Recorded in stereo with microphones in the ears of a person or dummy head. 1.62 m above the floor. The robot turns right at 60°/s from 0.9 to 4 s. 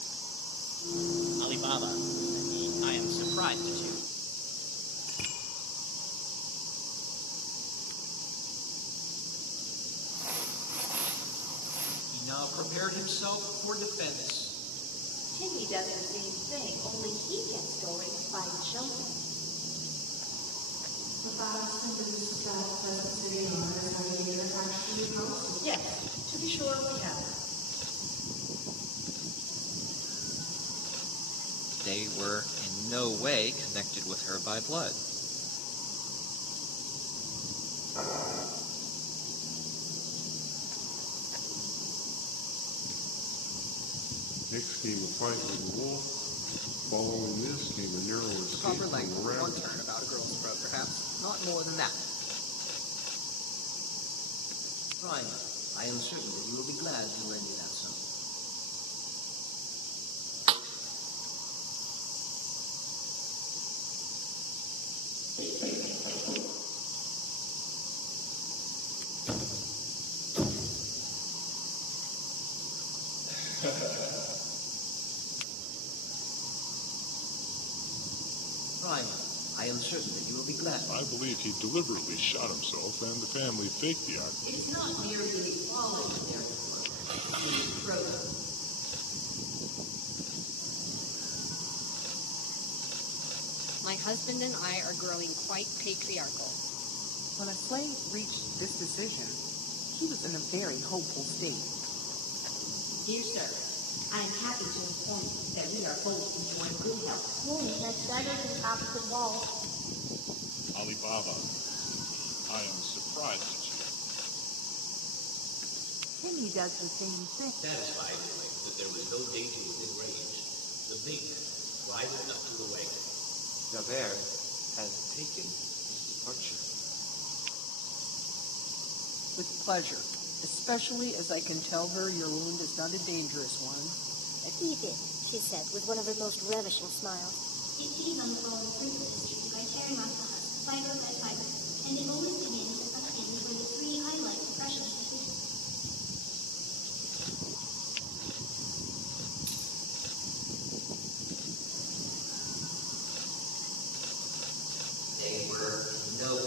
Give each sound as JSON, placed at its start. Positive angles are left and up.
{"t": 1.4, "sound": "a man speaking", "side_deg": -50, "distance_m": 0.9}
{"t": 5.1, "sound": "a bicycle bell", "side_deg": 45, "distance_m": 3.5}
{"t": 10.1, "sound": "crumpling", "side_deg": -10, "distance_m": 1.6}
{"t": 12.1, "sound": "a man speaking", "side_deg": 85, "distance_m": 3.0}
{"t": 15.3, "sound": "a woman speaking", "side_deg": 15, "distance_m": 6.0}
{"t": 21.2, "sound": "a woman speaking", "side_deg": -55, "distance_m": 6.0}
{"t": 25.6, "sound": "a woman speaking", "side_deg": 25, "distance_m": 7.0}
{"t": 31.9, "sound": "a man speaking", "side_deg": 5, "distance_m": 0.9}
{"t": 38.0, "sound": "boiling", "side_deg": 10, "distance_m": 4.5}
{"t": 44.5, "sound": "a man speaking", "side_deg": 50, "distance_m": 1.3}
{"t": 48.5, "sound": "a man speaking", "side_deg": 55, "distance_m": 1.3}
{"t": 55.0, "sound": "a man speaking", "side_deg": 60, "distance_m": 2.0}
{"t": 60.5, "sound": "a snare drum", "side_deg": -30, "distance_m": 0.6}
{"t": 65.4, "sound": "knocking", "side_deg": 25, "distance_m": 10.0}
{"t": 69.3, "sound": "a thud", "side_deg": -5, "distance_m": 1.4}
{"t": 73.3, "sound": "laughter", "side_deg": 40, "distance_m": 3.0}
{"t": 78.8, "sound": "a man speaking", "side_deg": 50, "distance_m": 2.0}
{"t": 80.9, "sound": "a man speaking", "side_deg": 35, "distance_m": 0.9}
{"t": 84.4, "sound": "a woman speaking", "side_deg": -70, "distance_m": 8.0}
{"t": 87.1, "sound": "dishes clattering", "side_deg": -30, "distance_m": 1.7}
{"t": 93.8, "sound": "a woman speaking", "side_deg": 50, "distance_m": 0.7}
{"t": 97.4, "sound": "a woman speaking", "side_deg": 20, "distance_m": 0.8}
{"t": 103.1, "sound": "a woman speaking", "side_deg": 70, "distance_m": 2.5}
{"t": 107.3, "sound": "a woman speaking", "side_deg": -15, "distance_m": 2.5}
{"t": 110.7, "sound": "a man speaking", "side_deg": 35, "distance_m": 1.5}
{"t": 116.1, "sound": "a woman speaking", "side_deg": -70, "distance_m": 0.6}
{"t": 117.6, "sound": "a man speaking", "side_deg": -60, "distance_m": 5.0}
{"t": 123.7, "sound": "a man speaking", "side_deg": 15, "distance_m": 2.0}
{"t": 129.4, "sound": "a woman speaking", "side_deg": 25, "distance_m": 0.6}
{"t": 134.6, "sound": "a woman speaking", "side_deg": 10, "distance_m": 0.5}
{"t": 137.8, "sound": "a woman speaking", "side_deg": 85, "distance_m": 6.0}
{"t": 149.5, "sound": "a dropped coin", "side_deg": -55, "distance_m": 4.5}
{"t": 155.2, "sound": "a man speaking", "side_deg": -75, "distance_m": 9.0}